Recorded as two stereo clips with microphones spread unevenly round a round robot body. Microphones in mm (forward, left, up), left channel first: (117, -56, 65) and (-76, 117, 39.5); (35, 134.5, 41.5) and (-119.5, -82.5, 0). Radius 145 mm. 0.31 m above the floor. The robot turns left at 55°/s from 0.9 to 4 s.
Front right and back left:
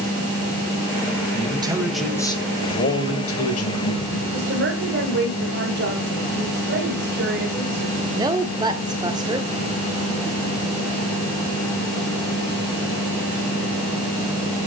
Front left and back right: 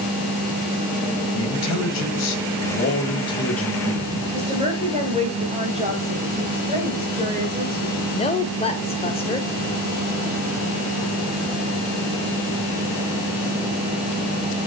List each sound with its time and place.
1.4 s a man speaking: 85° left, 2.5 m; by 4.2 s 60° right, 2.5 m
4.3 s a woman speaking: 175° left, 2 m
8.1 s a woman speaking: 110° left, 1.1 m